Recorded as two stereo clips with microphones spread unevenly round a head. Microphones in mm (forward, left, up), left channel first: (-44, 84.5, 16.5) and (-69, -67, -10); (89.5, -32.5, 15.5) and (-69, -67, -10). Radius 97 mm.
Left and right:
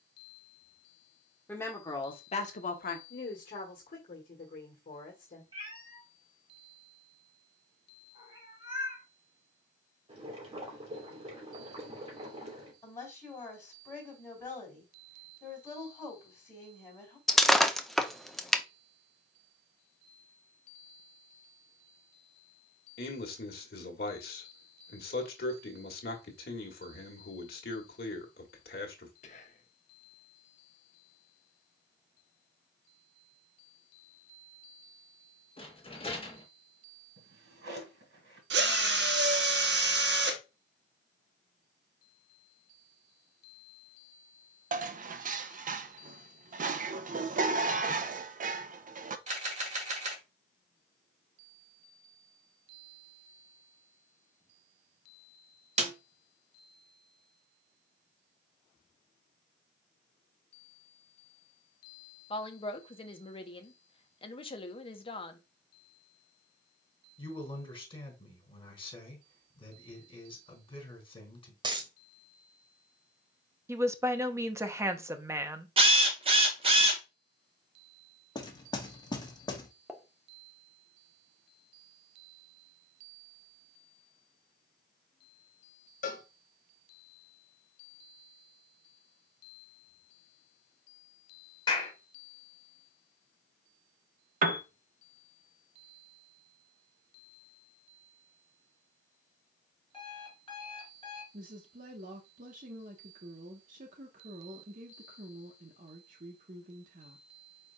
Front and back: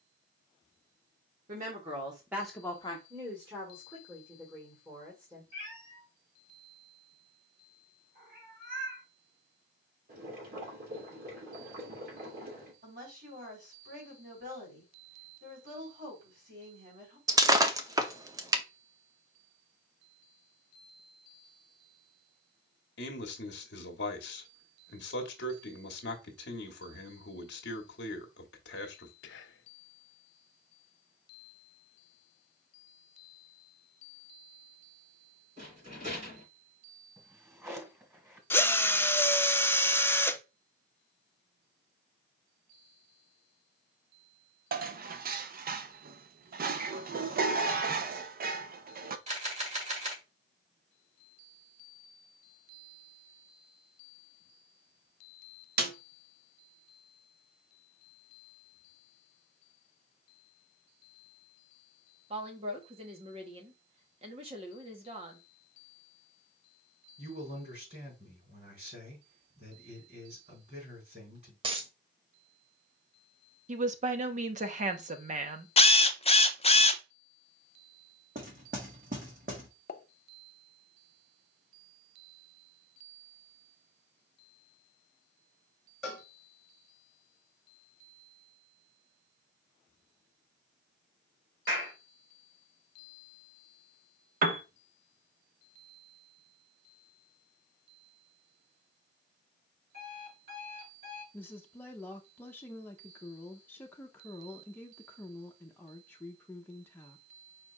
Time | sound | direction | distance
1.5 | a woman speaking | 160° left | 1.5 m
3.1 | a woman speaking | 120° left | 1.7 m
5.5 | a cat meowing | 160° right | 3.5 m
10.1 | boiling | 150° right | 2.5 m
12.8 | a woman speaking | 155° left | 3.5 m
17.3 | breaking glass | 135° left | 0.5 m
23.0 | a man speaking | 40° left | 1.3 m
29.2 | whispering | 25° left | 0.7 m
35.6 | a rattle | 135° left | 3.5 m
37.2 | a drawer | 90° right | 2 m
38.5 | a drill | 65° right | 0.6 m
44.7 | dishes clattering | 135° right | 0.6 m
49.3 | a camera shutter | 130° right | 2 m
55.8 | a snare drum | 145° right | 1.0 m
62.3 | a woman speaking | 140° left | 1.0 m
67.2 | a man speaking | 140° left | 4 m
71.6 | a dropped coin | 140° right | 0.8 m
73.7 | a woman speaking | 160° right | 0.8 m
75.8 | a drill | 45° right | 0.6 m
78.3 | knocking | 145° left | 1.6 m
79.9 | a pop | 20° right | 0.6 m
86.0 | a cowbell | 100° left | 1.6 m
91.7 | a clap | 145° left | 3 m
94.4 | a piano | 130° right | 0.8 m
99.9 | an alarm clock | 140° left | 4 m
101.3 | a woman speaking | 70° right | 0.7 m